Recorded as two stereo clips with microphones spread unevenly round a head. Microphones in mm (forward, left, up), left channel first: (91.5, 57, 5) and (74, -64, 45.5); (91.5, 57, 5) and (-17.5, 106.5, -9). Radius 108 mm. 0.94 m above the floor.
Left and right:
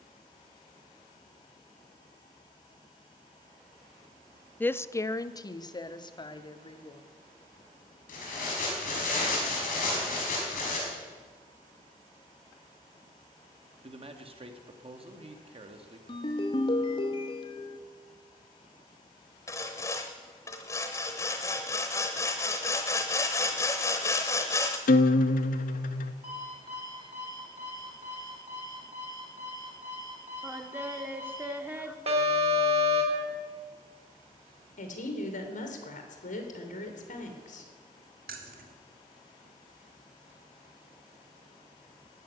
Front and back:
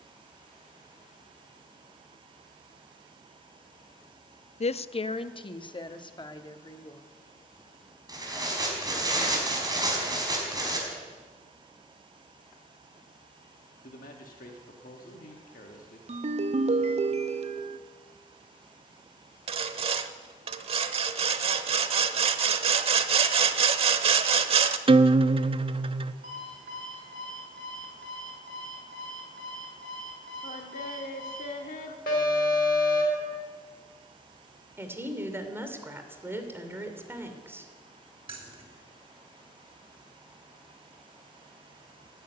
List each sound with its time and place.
4.6 s a woman speaking: 10° left, 0.5 m; by 7.0 s 35° left, 2 m
8.1 s tearing paper: 95° left, 5 m
13.8 s a man speaking: 50° right, 2 m
16.1 s a ringtone: 130° left, 0.8 m
19.5 s sawing: 170° left, 0.8 m
24.9 s a guitar: 105° left, 0.7 m
26.2 s an alarm clock: 160° right, 3.5 m
30.4 s singing: 25° right, 1.4 m
32.1 s an alarm: 60° right, 3 m
34.8 s a woman speaking: 85° left, 3 m
38.3 s keys jangling: 135° right, 1.2 m